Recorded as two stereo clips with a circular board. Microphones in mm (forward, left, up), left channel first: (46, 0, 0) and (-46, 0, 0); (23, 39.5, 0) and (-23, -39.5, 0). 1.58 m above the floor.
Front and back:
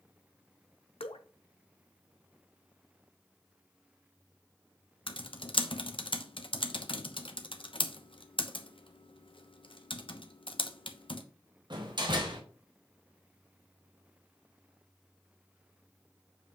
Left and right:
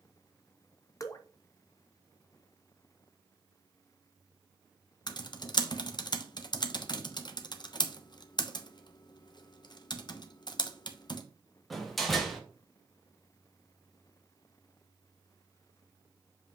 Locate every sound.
1.0 s dripping: 10° left, 0.7 m
5.1 s typing on a keyboard: 20° left, 0.9 m
11.7 s a door slam: 150° left, 1.8 m